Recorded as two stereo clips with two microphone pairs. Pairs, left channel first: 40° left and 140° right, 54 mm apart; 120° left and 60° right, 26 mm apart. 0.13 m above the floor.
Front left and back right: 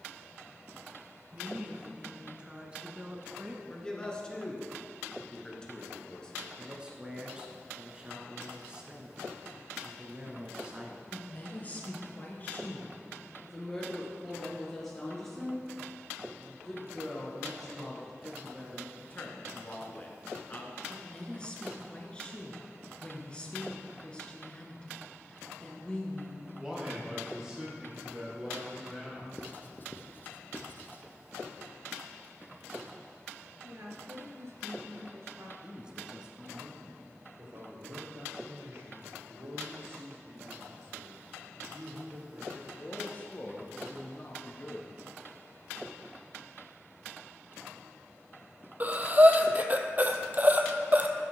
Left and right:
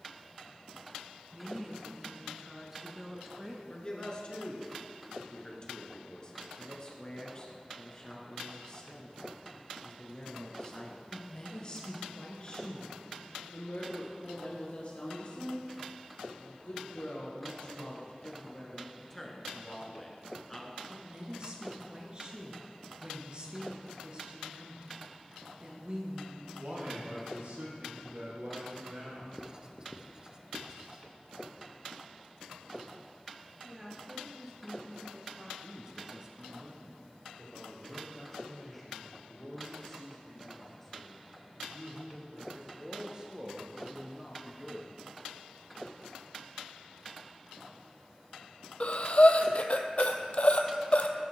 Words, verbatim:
Medium. Try to develop great. Or give us two. Give her two, of course. Little squares. Little sharp little stamp. Like a urinal site. Let us be quite sure. The murder of Paul with us Anderson. A good girl, much more different. Turn the wrong way. Up. Let us be quite sure when we speak of Christian act that we why am I considering that lying down? Yeah, I think this people is not easy to just come out. With our word transformation, the word receives the answer. You who will break all slow will not be good.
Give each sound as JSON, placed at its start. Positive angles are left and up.
{"t": 1.3, "sound": "a woman speaking", "azimuth_deg": -120, "distance_m": 1.3}
{"t": 3.7, "sound": "a man speaking", "azimuth_deg": 100, "distance_m": 1.8}
{"t": 6.6, "sound": "a man speaking", "azimuth_deg": 155, "distance_m": 1.6}
{"t": 11.1, "sound": "a woman speaking", "azimuth_deg": 80, "distance_m": 2.0}
{"t": 13.4, "sound": "a woman speaking", "azimuth_deg": 120, "distance_m": 2.5}
{"t": 19.0, "sound": "a man speaking", "azimuth_deg": 50, "distance_m": 1.6}
{"t": 20.9, "sound": "a woman speaking", "azimuth_deg": -25, "distance_m": 1.8}
{"t": 26.6, "sound": "a man speaking", "azimuth_deg": -65, "distance_m": 3.5}
{"t": 29.4, "sound": "writing", "azimuth_deg": -5, "distance_m": 0.8}
{"t": 33.6, "sound": "a woman speaking", "azimuth_deg": -135, "distance_m": 1.8}
{"t": 35.6, "sound": "a man speaking", "azimuth_deg": -85, "distance_m": 1.3}
{"t": 37.4, "sound": "a man speaking", "azimuth_deg": -160, "distance_m": 3.0}
{"t": 42.5, "sound": "a man speaking", "azimuth_deg": -10, "distance_m": 1.8}
{"t": 48.8, "sound": "breathing", "azimuth_deg": 160, "distance_m": 0.7}